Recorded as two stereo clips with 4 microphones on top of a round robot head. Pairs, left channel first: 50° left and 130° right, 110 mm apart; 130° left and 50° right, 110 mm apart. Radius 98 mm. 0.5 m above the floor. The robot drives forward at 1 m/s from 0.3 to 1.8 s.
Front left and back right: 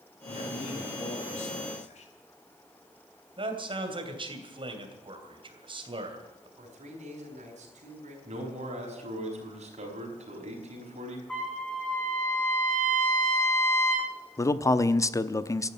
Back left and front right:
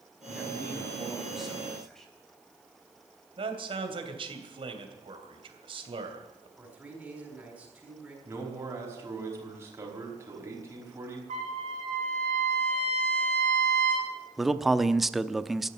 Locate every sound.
0.3 s a man speaking: 30° left, 5 m; by 2.1 s 45° left, 4 m
3.4 s a man speaking: 90° right, 3 m
6.6 s a man speaking: 125° right, 5 m
8.2 s a man speaking: 115° right, 5.5 m
11.3 s a trumpet: 30° right, 6.5 m
14.4 s a man speaking: 35° left, 0.8 m